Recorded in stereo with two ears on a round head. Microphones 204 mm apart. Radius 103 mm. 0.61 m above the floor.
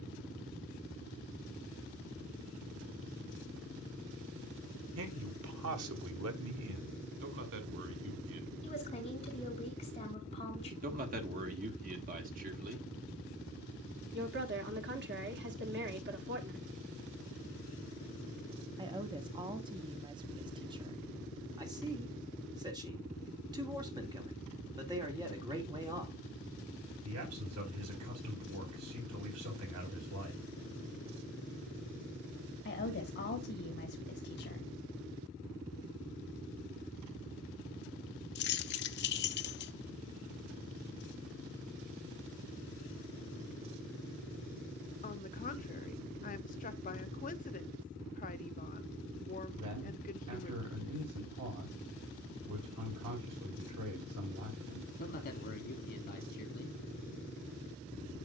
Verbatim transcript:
Can't you possibly let me in? Don't let that worry you, kid. He was clinging to the oblique stem of palm tree. Don't let that worry you, he advised cheerfully. Your brother, on the contrary, has been married but a fortnight. I owe this all to you, my sweetest teacher. I see, said she, two horsemen coming, but they are yet a great way off. The absence of his accustomed work seemed to leave something out of his life. I owe this all to you, my sweetest teacher. On the contrary, I am struck by a coincidence, cried Yvonne, warm then, and good-humored. After an innocent pause, which unconsciously betrayed some lack of him. Don't let that worry you, he advised cheerfully.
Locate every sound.
5.0 s a man speaking: 70° right (ahead or behind), 1.5 m
7.2 s a man speaking: 60° right (ahead or behind), 2.5 m
8.6 s a woman speaking: 25° left (ahead or behind), 5 m
10.8 s a man speaking: 35° right (ahead or behind), 1.4 m
14.1 s a woman speaking: 45° right (ahead or behind), 1.4 m
18.8 s a woman speaking: 20° right (ahead or behind), 0.8 m
21.6 s a man speaking: 15° right (ahead or behind), 1.8 m
27.0 s a man speaking: 70° right (ahead or behind), 4.5 m
32.6 s a woman speaking: 50° left (ahead or behind), 1.2 m
38.4 s keys jangling: 45° left (ahead or behind), 0.6 m
45.0 s a woman speaking: 35° left (ahead or behind), 0.7 m
49.6 s a man speaking: 75° right (ahead or behind), 2.5 m
55.0 s a man speaking: 45° left (ahead or behind), 0.9 m